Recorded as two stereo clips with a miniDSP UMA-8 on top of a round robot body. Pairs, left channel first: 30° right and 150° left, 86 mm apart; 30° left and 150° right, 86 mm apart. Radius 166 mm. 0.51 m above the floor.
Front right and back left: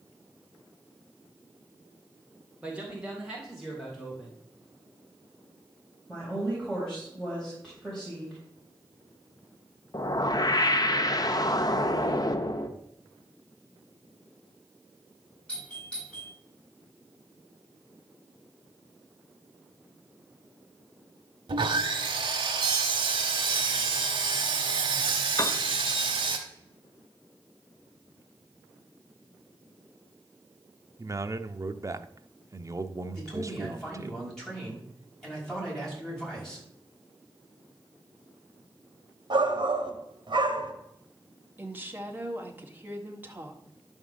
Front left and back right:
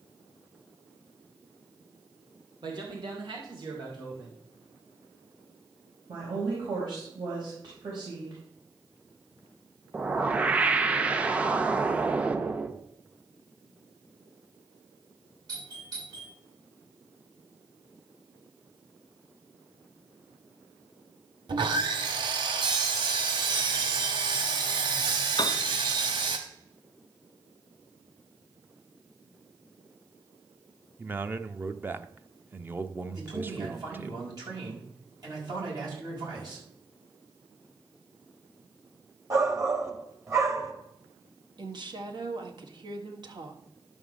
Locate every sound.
2.6 s a man speaking: 135° right, 2.5 m; by 4.4 s 115° right, 3.5 m
6.1 s a woman speaking: 115° right, 4 m
9.9 s a whoosh: 75° right, 0.6 m
15.5 s a doorbell: 110° right, 6.5 m
21.5 s sawing: 175° left, 0.8 m
25.4 s a piano: 5° left, 1.0 m
31.0 s a man speaking: 160° left, 0.9 m
33.1 s a man speaking: 115° right, 5.5 m
39.3 s a shout: 160° left, 2 m
41.6 s a woman speaking: 145° right, 1.9 m